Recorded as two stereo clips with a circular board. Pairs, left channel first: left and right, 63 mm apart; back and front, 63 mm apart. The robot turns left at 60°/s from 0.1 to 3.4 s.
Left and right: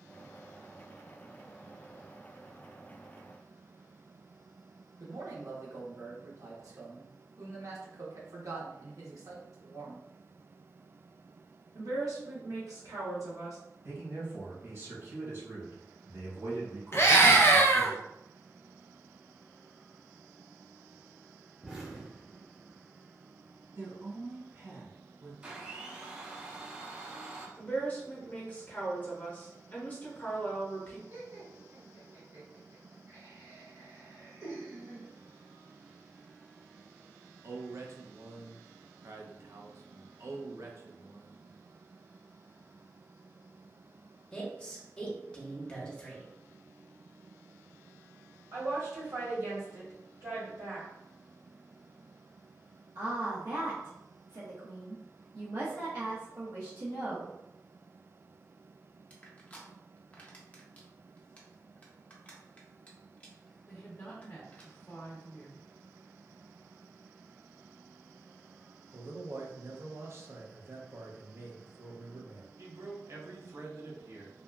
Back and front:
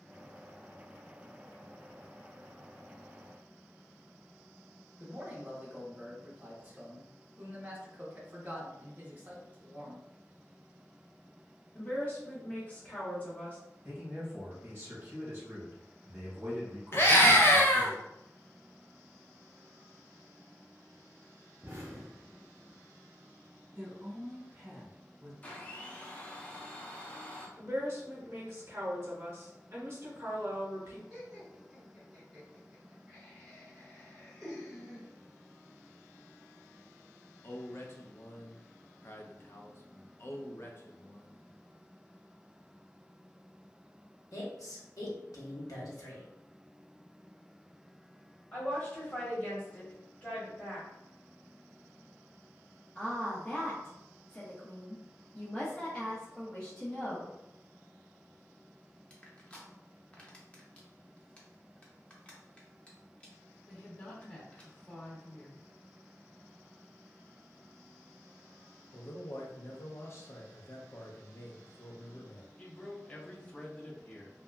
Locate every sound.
5.0 s a man speaking: 60° right, 0.9 m
11.8 s a woman speaking: 110° right, 1.1 m
13.8 s a man speaking: 50° right, 1.4 m
16.9 s a scream: 135° left, 0.6 m
21.6 s an explosion: 15° right, 0.7 m
23.7 s a woman speaking: 50° right, 1.3 m
25.4 s a blender: 140° right, 0.5 m
27.6 s a woman speaking: 35° left, 0.7 m
31.1 s laughter: 95° right, 1.5 m
37.4 s a man speaking: 130° right, 0.5 m
44.3 s a woman speaking: 165° left, 0.9 m
48.5 s a woman speaking: 110° right, 1.9 m
53.0 s a woman speaking: 105° right, 0.9 m
59.1 s crushing: 130° left, 0.6 m
63.7 s a woman speaking: 115° left, 0.6 m
68.9 s a man speaking: 140° right, 0.6 m
72.6 s a man speaking: 110° right, 0.8 m